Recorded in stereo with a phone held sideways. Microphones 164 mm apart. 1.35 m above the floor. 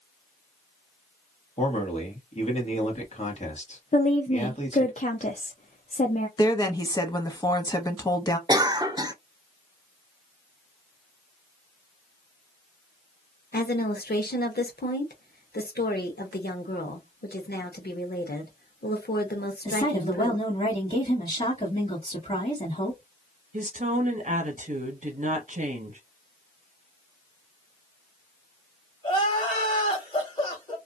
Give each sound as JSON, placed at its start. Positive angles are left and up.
{"t": 1.6, "sound": "a man speaking", "side_deg": 45, "distance_m": 1.3}
{"t": 3.9, "sound": "a woman speaking", "side_deg": 50, "distance_m": 0.6}
{"t": 6.4, "sound": "a woman speaking", "side_deg": 25, "distance_m": 0.7}
{"t": 8.5, "sound": "a cough", "side_deg": -25, "distance_m": 0.6}
{"t": 13.5, "sound": "a woman speaking", "side_deg": 85, "distance_m": 0.9}
{"t": 19.6, "sound": "a woman speaking", "side_deg": 45, "distance_m": 1.5}
{"t": 23.5, "sound": "a woman speaking", "side_deg": -50, "distance_m": 0.8}
{"t": 29.0, "sound": "crying", "side_deg": 35, "distance_m": 2.0}